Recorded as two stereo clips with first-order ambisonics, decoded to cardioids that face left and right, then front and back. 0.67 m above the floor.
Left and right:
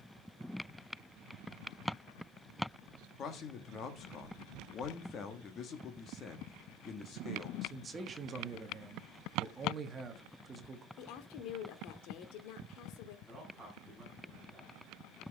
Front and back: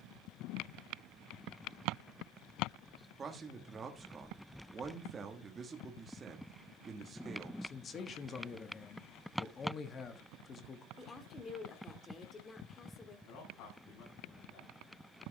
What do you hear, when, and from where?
3.2 s a man speaking: 125° left, 1.3 m
7.6 s a man speaking: 40° right, 1.2 m
11.0 s a woman speaking: 70° left, 1.4 m
13.3 s a man speaking: 5° left, 6 m